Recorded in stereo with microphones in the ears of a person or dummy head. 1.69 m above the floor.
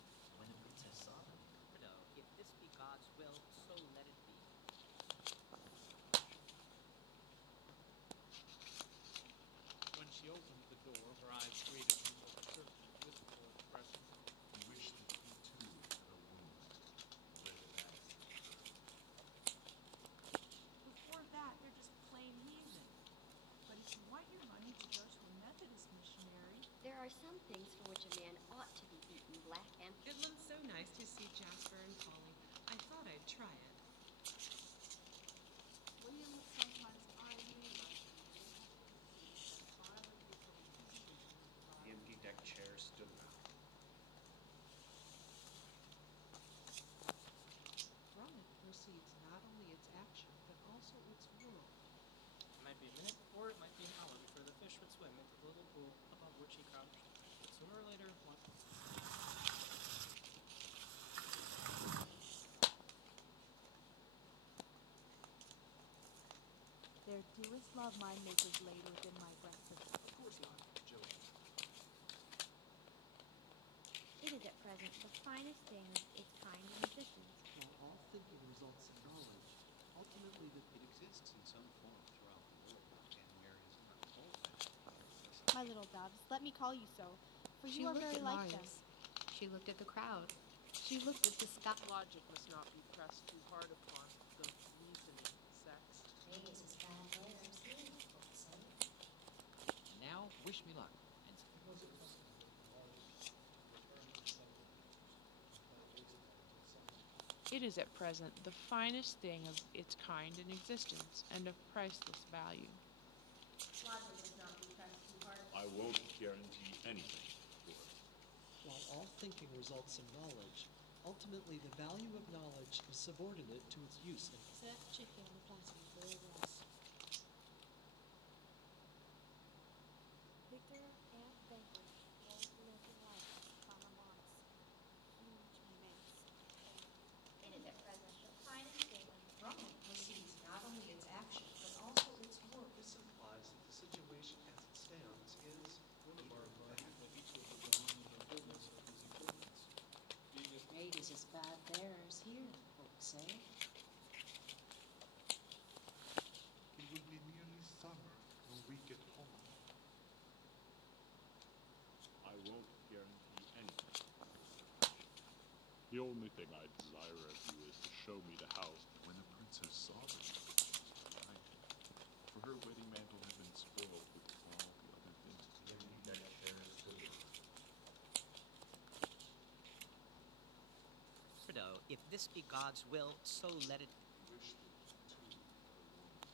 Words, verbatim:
When the princess saw them. No, if this be God's will, so let it be. When she opened the door, her eyes greeted him with a certain wistful expression. He wished that he too had a wound, whether that is Before that, they're just plain heathen. But if you want your money to go to a Methodist missionary, there are some things for which a man ought to be beaten black and... It looks so nice to see Jasper and Polly. I thought I'd try it. William would sometimes eye me like the empty deck chair stood out. From it proceeds not only its action, but also its world. It might be a minute, or it might be an hour before the fish would swim into the little pool above which he crouched. But sooner or later, one... Their dearest love my makers laid within my breakfast. Of course not, Joey. It is at present the finest thing its kind in existence. While all thinking results in knowledge, ultimately that it exists in some form throughout the world, and Marius is not told. My little doves, let me call you so, for you are very like them. She looked at the crowd. She looked at the sky. Logic must not be pressed too hard upon the reasoning sex. Vegas is bad boy, I'm seeing it, son. Now, wish me luck. And was it possible that It is at present the finest thing of its kind in existence, and of priceless value. I won't guarantee anything for it. While all thinking results in knowledge, ultimately the value of knowledge is subordinate to its use. Is that chicken on the platter for all else? Victor and Vanquish both living life on a Mars. Huge, immense. It is at present the finest thing. From it proceeds not only its action, but also its work. This implies that the situation as it stands is one of our bad that each of the belonging to the fullness of his equivalence. Made is as bad there as here, folks say. It will be nearly summer when we get home. I won't guarantee anything. The only thing I desire of you is to show me the house. When the princess saw them, right, for her wedding mantle had been spoiled with all the other things. The empty deck chair stood on. Fredo, if this be God's will, so let it be.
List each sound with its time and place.
0.3 s a man speaking: 85° left, 7.5 m
1.7 s a man speaking: 60° left (ahead or behind), 1.2 m
9.9 s a man speaking: 55° left (ahead or behind), 1.9 m
14.5 s a man speaking: 65° left (ahead or behind), 7.5 m
20.9 s a woman speaking: 65° right (ahead or behind), 1.7 m
26.8 s a woman speaking: 5° right (ahead or behind), 2.5 m
30.1 s a woman speaking: 55° right (ahead or behind), 2.5 m
36.0 s a woman speaking: 85° left, 4.5 m
41.8 s a man speaking: 50° right (ahead or behind), 3.5 m
48.1 s a woman speaking: 55° left (ahead or behind), 1.2 m
52.6 s a man speaking: 70° left (ahead or behind), 2.5 m
58.5 s a sliding door: 70° right (ahead or behind), 1.0 m
67.1 s a woman speaking: 80° left, 0.6 m
70.0 s a man speaking: 80° left, 5 m
74.2 s a woman speaking: 35° right (ahead or behind), 0.8 m
77.5 s a man speaking: 75° right (ahead or behind), 2.5 m
80.7 s a man speaking: 55° left (ahead or behind), 2.5 m
85.5 s a woman speaking: 20° left (ahead or behind), 0.8 m
87.7 s a woman speaking: 85° left, 1.2 m
91.8 s a woman speaking: 75° left (ahead or behind), 0.6 m
96.2 s a woman speaking: 20° right (ahead or behind), 9 m
99.9 s a man speaking: 60° left (ahead or behind), 1.5 m
101.5 s a man speaking: 45° right (ahead or behind), 9 m
107.5 s a woman speaking: 50° left (ahead or behind), 0.6 m
113.8 s a woman speaking: 10° right (ahead or behind), 8.5 m
115.5 s a man speaking: 65° left (ahead or behind), 2 m
118.6 s a man speaking: 35° left (ahead or behind), 1.9 m
124.5 s a woman speaking: 30° right (ahead or behind), 2.5 m
130.5 s a woman speaking: 25° right (ahead or behind), 1.1 m
137.4 s a woman speaking: 10° left (ahead or behind), 9.5 m
139.4 s a woman speaking: 10° left (ahead or behind), 10 m
142.8 s a man speaking: centre (ahead or behind), 7 m
146.0 s a man speaking: 65° left (ahead or behind), 3.5 m
150.7 s a woman speaking: 20° left (ahead or behind), 3 m
156.8 s a man speaking: 5° right (ahead or behind), 4 m
162.2 s a man speaking: 45° right (ahead or behind), 1.0 m
165.9 s a man speaking: centre (ahead or behind), 0.5 m
168.9 s a man speaking: 80° left, 2.5 m
175.6 s a man speaking: 80° right, 6.5 m
181.5 s a man speaking: 80° right, 0.5 m
184.1 s a man speaking: 20° left (ahead or behind), 6.5 m